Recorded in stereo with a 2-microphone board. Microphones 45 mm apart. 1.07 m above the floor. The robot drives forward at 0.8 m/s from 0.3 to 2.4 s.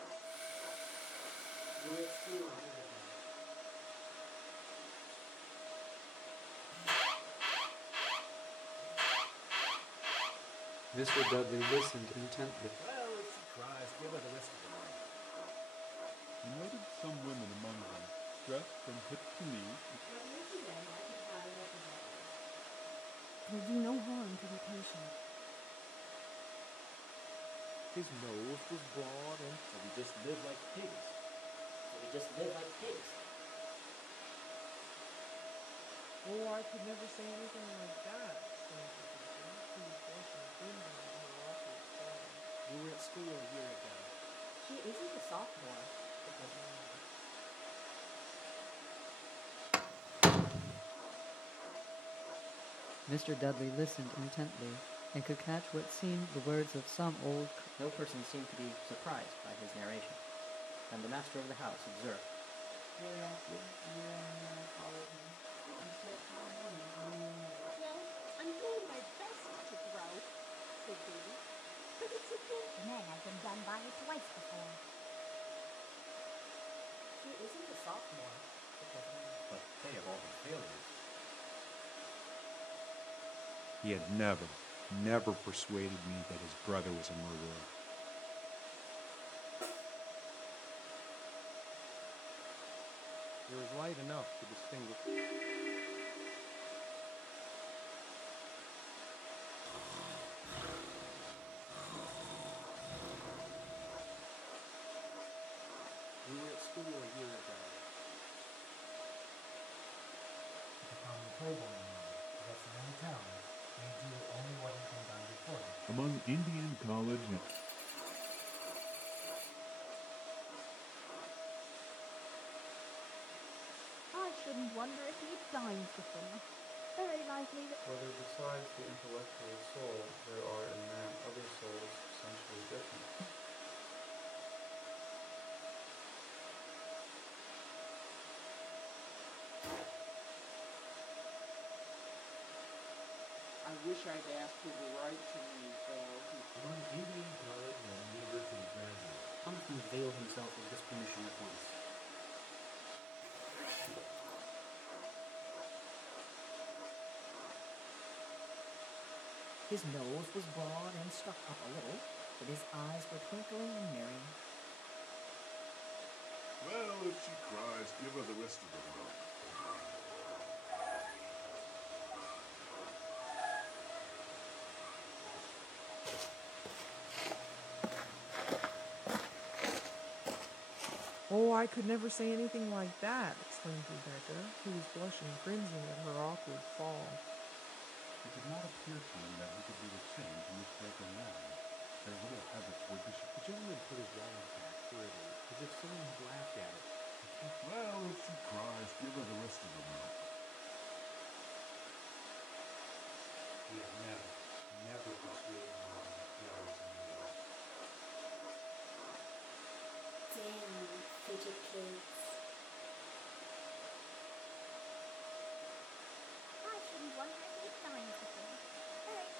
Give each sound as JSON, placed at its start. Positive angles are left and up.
{"t": 1.8, "sound": "a man speaking", "side_deg": -50, "distance_m": 6.0}
{"t": 6.7, "sound": "an alarm", "side_deg": -5, "distance_m": 3.5}
{"t": 10.9, "sound": "a man speaking", "side_deg": 5, "distance_m": 2.5}
{"t": 12.8, "sound": "a man speaking", "side_deg": -80, "distance_m": 2.5}
{"t": 16.4, "sound": "a man speaking", "side_deg": 5, "distance_m": 0.9}
{"t": 20.1, "sound": "a woman speaking", "side_deg": 10, "distance_m": 9.5}
{"t": 23.5, "sound": "a woman speaking", "side_deg": 50, "distance_m": 1.0}
{"t": 27.9, "sound": "a man speaking", "side_deg": 40, "distance_m": 0.7}
{"t": 29.7, "sound": "a man speaking", "side_deg": -65, "distance_m": 2.0}
{"t": 31.9, "sound": "a man speaking", "side_deg": -25, "distance_m": 8.0}
{"t": 36.2, "sound": "a woman speaking", "side_deg": 10, "distance_m": 1.4}
{"t": 42.7, "sound": "a man speaking", "side_deg": 5, "distance_m": 1.3}
{"t": 44.6, "sound": "a woman speaking", "side_deg": -20, "distance_m": 3.0}
{"t": 49.7, "sound": "a door slam", "side_deg": -30, "distance_m": 0.8}
{"t": 53.1, "sound": "a man speaking", "side_deg": 25, "distance_m": 0.6}
{"t": 57.8, "sound": "a man speaking", "side_deg": -20, "distance_m": 1.8}
{"t": 63.0, "sound": "a woman speaking", "side_deg": 5, "distance_m": 8.5}
{"t": 67.8, "sound": "a woman speaking", "side_deg": 0, "distance_m": 1.7}
{"t": 72.8, "sound": "a woman speaking", "side_deg": 75, "distance_m": 0.9}
{"t": 77.2, "sound": "a woman speaking", "side_deg": -65, "distance_m": 3.0}
{"t": 79.5, "sound": "a man speaking", "side_deg": -40, "distance_m": 2.5}
{"t": 83.8, "sound": "a man speaking", "side_deg": -10, "distance_m": 0.6}
{"t": 89.6, "sound": "a snare drum", "side_deg": -80, "distance_m": 4.0}
{"t": 93.5, "sound": "a man speaking", "side_deg": -30, "distance_m": 0.5}
{"t": 95.0, "sound": "a ringtone", "side_deg": 25, "distance_m": 1.4}
{"t": 99.7, "sound": "snoring", "side_deg": -55, "distance_m": 2.0}
{"t": 106.2, "sound": "a man speaking", "side_deg": -40, "distance_m": 2.5}
{"t": 110.8, "sound": "a man speaking", "side_deg": -65, "distance_m": 6.0}
{"t": 115.9, "sound": "a man speaking", "side_deg": -20, "distance_m": 0.7}
{"t": 117.5, "sound": "a dropped coin", "side_deg": -50, "distance_m": 1.6}
{"t": 124.1, "sound": "a woman speaking", "side_deg": 15, "distance_m": 0.5}
{"t": 127.8, "sound": "a man speaking", "side_deg": 5, "distance_m": 3.5}
{"t": 133.2, "sound": "a snare drum", "side_deg": 10, "distance_m": 1.3}
{"t": 139.6, "sound": "a gunshot", "side_deg": -15, "distance_m": 8.0}
{"t": 143.6, "sound": "a woman speaking", "side_deg": 0, "distance_m": 2.0}
{"t": 146.6, "sound": "a man speaking", "side_deg": -70, "distance_m": 4.5}
{"t": 149.4, "sound": "a man speaking", "side_deg": -45, "distance_m": 2.5}
{"t": 153.2, "sound": "a zipper", "side_deg": -65, "distance_m": 3.5}
{"t": 159.7, "sound": "a man speaking", "side_deg": -5, "distance_m": 1.0}
{"t": 166.6, "sound": "a man speaking", "side_deg": -15, "distance_m": 2.5}
{"t": 169.4, "sound": "a squeak", "side_deg": -5, "distance_m": 5.5}
{"t": 176.1, "sound": "footsteps", "side_deg": 5, "distance_m": 2.0}
{"t": 181.3, "sound": "a woman speaking", "side_deg": -65, "distance_m": 0.6}
{"t": 188.2, "sound": "a man speaking", "side_deg": 30, "distance_m": 1.4}
{"t": 193.4, "sound": "a man speaking", "side_deg": 15, "distance_m": 1.1}
{"t": 197.6, "sound": "a man speaking", "side_deg": 60, "distance_m": 1.1}
{"t": 203.7, "sound": "a man speaking", "side_deg": 10, "distance_m": 8.0}
{"t": 210.3, "sound": "a woman speaking", "side_deg": -20, "distance_m": 9.0}
{"t": 216.6, "sound": "a woman speaking", "side_deg": -35, "distance_m": 1.5}